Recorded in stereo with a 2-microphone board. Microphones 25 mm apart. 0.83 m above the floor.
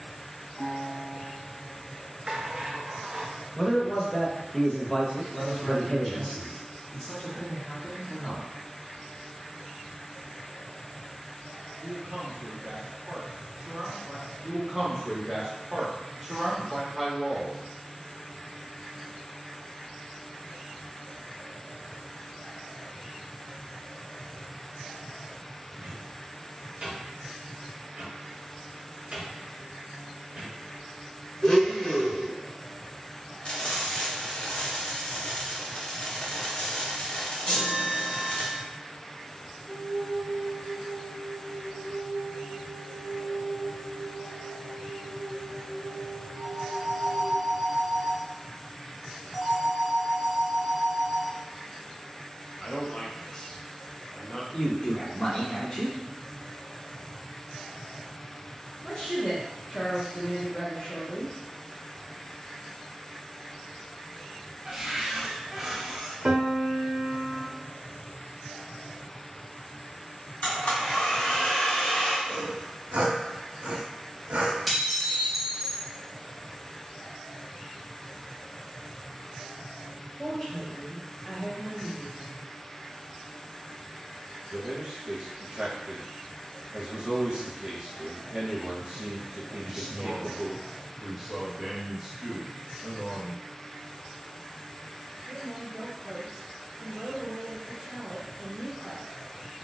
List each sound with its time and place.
0.6 s a guitar: 65° left (ahead or behind), 1.2 m
2.3 s a rattle: 35° right (ahead or behind), 0.5 m
3.6 s a man speaking: 15° left (ahead or behind), 0.6 m
5.3 s a man speaking: 50° left (ahead or behind), 1.2 m
11.8 s a man speaking: 45° right (ahead or behind), 1.1 m
14.4 s a man speaking: 15° right (ahead or behind), 0.9 m
25.8 s a cupboard door: 55° right (ahead or behind), 1.2 m
31.4 s a blender: 35° left (ahead or behind), 1.7 m
33.5 s frying: 45° left (ahead or behind), 0.9 m
37.5 s a chime: 60° left (ahead or behind), 1.5 m
39.7 s a flute: 60° right (ahead or behind), 0.8 m
46.4 s a phone ringing: 5° right (ahead or behind), 0.7 m
52.6 s a man speaking: 30° left (ahead or behind), 0.7 m
54.5 s a man speaking: 30° left (ahead or behind), 1.7 m
58.8 s a woman speaking: 55° left (ahead or behind), 1.0 m
64.7 s a cupboard door: 30° right (ahead or behind), 0.9 m
66.2 s a piano: 45° right (ahead or behind), 0.7 m
70.4 s a blender: 85° left, 1.9 m
72.3 s sawing: 85° right, 0.8 m
74.7 s dishes clattering: centre (ahead or behind), 0.8 m
80.2 s a woman speaking: 25° left (ahead or behind), 1.1 m
84.5 s a man speaking: 45° right (ahead or behind), 0.9 m
89.6 s a man speaking: 10° right (ahead or behind), 0.8 m
95.3 s a woman speaking: 45° right (ahead or behind), 0.6 m